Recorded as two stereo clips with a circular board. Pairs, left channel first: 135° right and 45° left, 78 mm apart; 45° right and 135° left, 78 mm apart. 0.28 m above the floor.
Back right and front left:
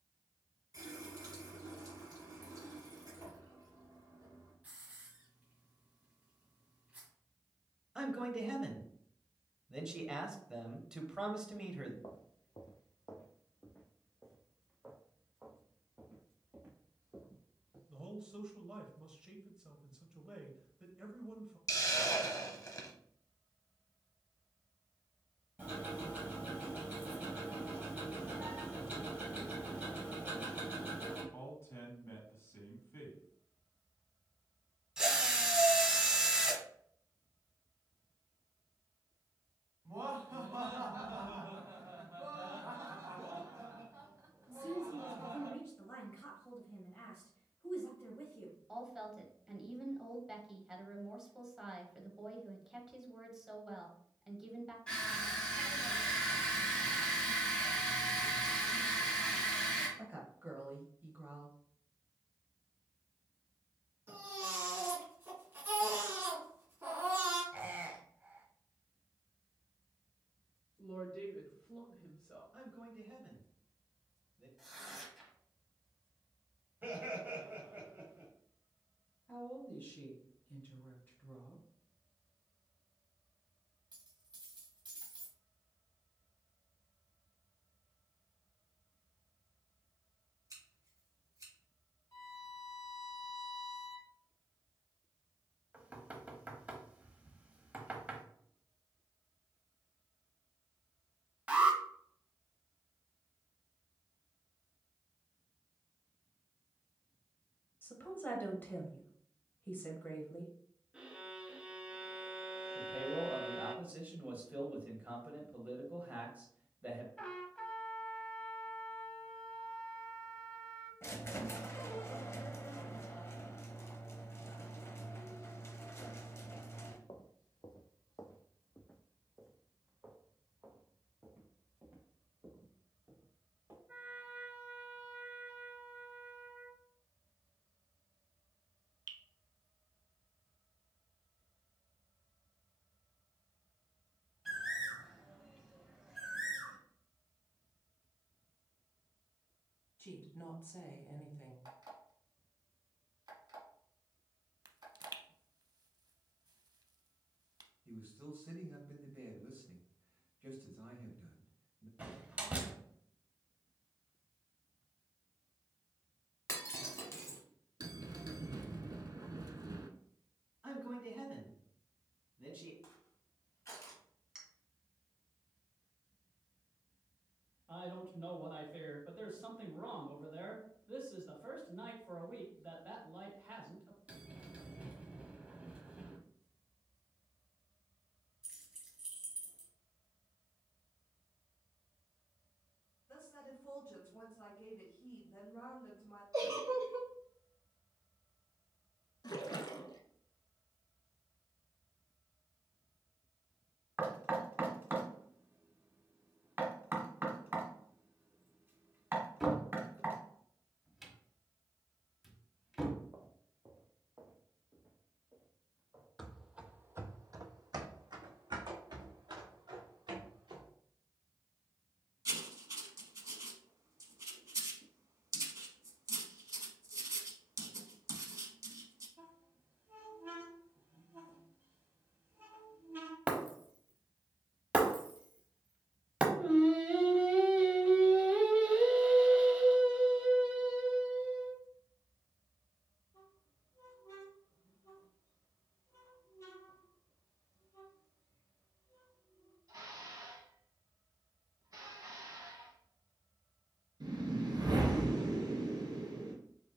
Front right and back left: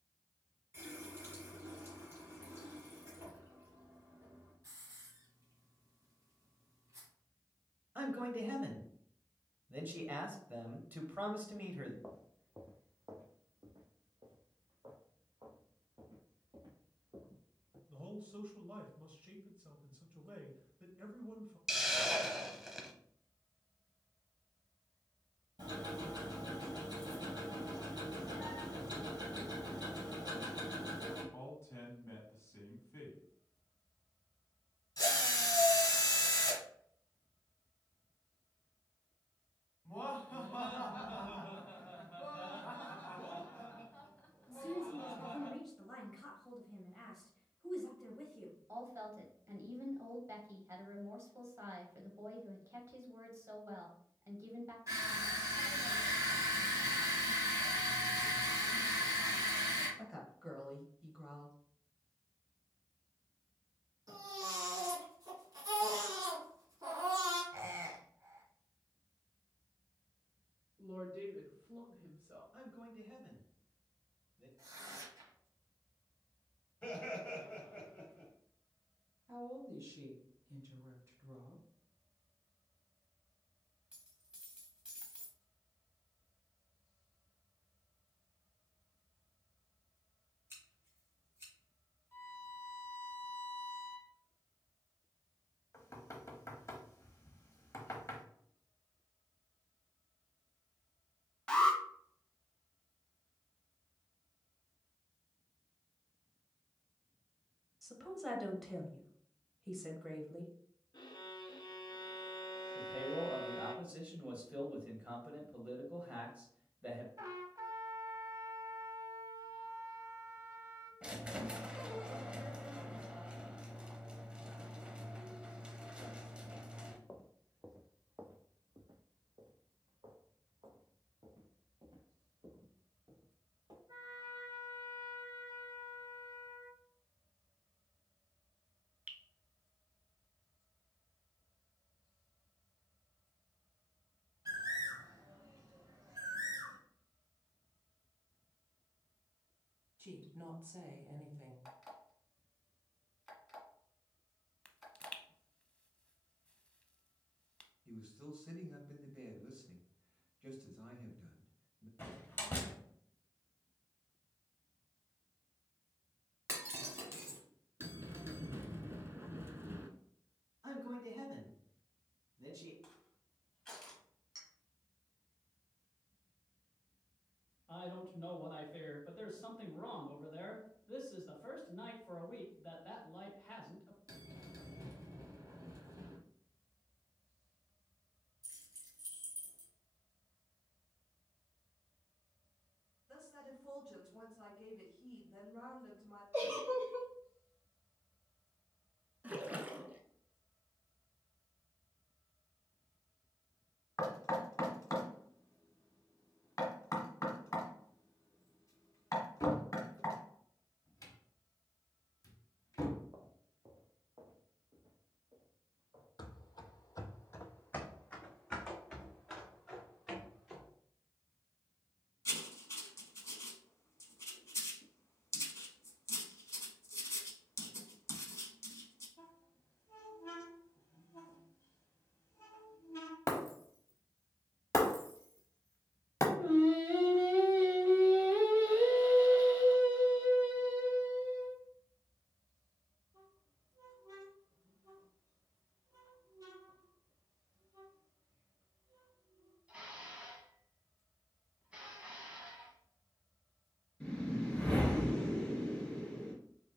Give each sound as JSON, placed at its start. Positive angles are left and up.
{"t": 0.7, "sound": "a running tap", "azimuth_deg": 80, "distance_m": 2.5}
{"t": 4.6, "sound": "a hiss", "azimuth_deg": 110, "distance_m": 2.0}
{"t": 8.0, "sound": "a man speaking", "azimuth_deg": 115, "distance_m": 0.9}
{"t": 12.0, "sound": "footsteps", "azimuth_deg": -135, "distance_m": 1.0}
{"t": 17.9, "sound": "a man speaking", "azimuth_deg": 110, "distance_m": 0.9}
{"t": 21.7, "sound": "a hiss", "azimuth_deg": -140, "distance_m": 0.8}
{"t": 25.6, "sound": "ticking", "azimuth_deg": 110, "distance_m": 3.0}
{"t": 31.3, "sound": "a man speaking", "azimuth_deg": -90, "distance_m": 2.0}
{"t": 35.0, "sound": "a drill", "azimuth_deg": -35, "distance_m": 1.2}
{"t": 39.9, "sound": "laughter", "azimuth_deg": 15, "distance_m": 2.0}
{"t": 44.5, "sound": "a woman speaking", "azimuth_deg": -130, "distance_m": 1.2}
{"t": 48.7, "sound": "a woman speaking", "azimuth_deg": 130, "distance_m": 1.3}
{"t": 54.9, "sound": "crushing", "azimuth_deg": 155, "distance_m": 2.0}
{"t": 60.0, "sound": "a woman speaking", "azimuth_deg": 55, "distance_m": 1.1}
{"t": 64.1, "sound": "a baby crying", "azimuth_deg": 105, "distance_m": 2.5}
{"t": 67.5, "sound": "a squeak", "azimuth_deg": 105, "distance_m": 0.9}
{"t": 70.8, "sound": "a woman speaking", "azimuth_deg": 160, "distance_m": 1.4}
{"t": 72.5, "sound": "a man speaking", "azimuth_deg": 90, "distance_m": 1.1}
{"t": 74.6, "sound": "tearing paper", "azimuth_deg": 135, "distance_m": 1.6}
{"t": 76.8, "sound": "laughter", "azimuth_deg": 10, "distance_m": 1.4}
{"t": 79.3, "sound": "a woman speaking", "azimuth_deg": 170, "distance_m": 1.9}
{"t": 83.9, "sound": "a dropped coin", "azimuth_deg": 55, "distance_m": 2.5}
{"t": 90.5, "sound": "scissors", "azimuth_deg": 80, "distance_m": 2.5}
{"t": 92.1, "sound": "a violin", "azimuth_deg": -100, "distance_m": 0.8}
{"t": 95.7, "sound": "knocking", "azimuth_deg": -15, "distance_m": 0.9}
{"t": 101.5, "sound": "an alarm", "azimuth_deg": 10, "distance_m": 1.0}
{"t": 107.8, "sound": "a woman speaking", "azimuth_deg": -135, "distance_m": 1.1}
{"t": 110.9, "sound": "a violin", "azimuth_deg": -30, "distance_m": 0.6}
{"t": 112.8, "sound": "a man speaking", "azimuth_deg": 90, "distance_m": 1.4}
{"t": 117.2, "sound": "a trumpet", "azimuth_deg": 155, "distance_m": 0.7}
{"t": 121.0, "sound": "a squeak", "azimuth_deg": -155, "distance_m": 0.6}
{"t": 127.1, "sound": "footsteps", "azimuth_deg": -120, "distance_m": 0.8}
{"t": 133.9, "sound": "a trumpet", "azimuth_deg": 120, "distance_m": 1.1}
{"t": 139.1, "sound": "dripping", "azimuth_deg": 60, "distance_m": 0.6}
{"t": 144.4, "sound": "a bird", "azimuth_deg": 130, "distance_m": 1.3}
{"t": 150.0, "sound": "a woman speaking", "azimuth_deg": 180, "distance_m": 1.2}
{"t": 151.7, "sound": "an alarm clock", "azimuth_deg": 45, "distance_m": 1.7}
{"t": 154.7, "sound": "a pop", "azimuth_deg": 30, "distance_m": 0.5}
{"t": 157.8, "sound": "a man speaking", "azimuth_deg": 75, "distance_m": 1.4}
{"t": 162.0, "sound": "a door slam", "azimuth_deg": -5, "distance_m": 1.1}
{"t": 166.5, "sound": "breaking glass", "azimuth_deg": -175, "distance_m": 1.2}
{"t": 167.8, "sound": "a bell", "azimuth_deg": 80, "distance_m": 0.6}
{"t": 170.6, "sound": "a man speaking", "azimuth_deg": 115, "distance_m": 3.0}
{"t": 172.8, "sound": "crushing", "azimuth_deg": -120, "distance_m": 1.7}
{"t": 174.3, "sound": "a clink", "azimuth_deg": 130, "distance_m": 1.6}
{"t": 177.7, "sound": "a man speaking", "azimuth_deg": 5, "distance_m": 1.2}
{"t": 184.1, "sound": "a bell", "azimuth_deg": 115, "distance_m": 1.0}
{"t": 188.4, "sound": "keys jangling", "azimuth_deg": 125, "distance_m": 1.5}
{"t": 193.1, "sound": "a woman speaking", "azimuth_deg": -155, "distance_m": 1.6}
{"t": 196.3, "sound": "a giggle", "azimuth_deg": 75, "distance_m": 2.5}
{"t": 199.2, "sound": "a splash", "azimuth_deg": -155, "distance_m": 0.5}
{"t": 204.0, "sound": "knocking", "azimuth_deg": -10, "distance_m": 1.2}
{"t": 209.4, "sound": "a cupboard door", "azimuth_deg": -40, "distance_m": 1.1}
{"t": 213.1, "sound": "footsteps", "azimuth_deg": 100, "distance_m": 1.3}
{"t": 216.2, "sound": "running footsteps", "azimuth_deg": -50, "distance_m": 0.6}
{"t": 222.2, "sound": "writing", "azimuth_deg": 5, "distance_m": 0.7}
{"t": 229.2, "sound": "a squeak", "azimuth_deg": -5, "distance_m": 1.0}
{"t": 233.3, "sound": "breaking glass", "azimuth_deg": -20, "distance_m": 0.9}
{"t": 236.4, "sound": "singing", "azimuth_deg": 105, "distance_m": 1.2}
{"t": 243.1, "sound": "a squeak", "azimuth_deg": 180, "distance_m": 1.8}
{"t": 249.7, "sound": "dishes clattering", "azimuth_deg": 65, "distance_m": 1.6}
{"t": 254.0, "sound": "a whoosh", "azimuth_deg": 35, "distance_m": 1.9}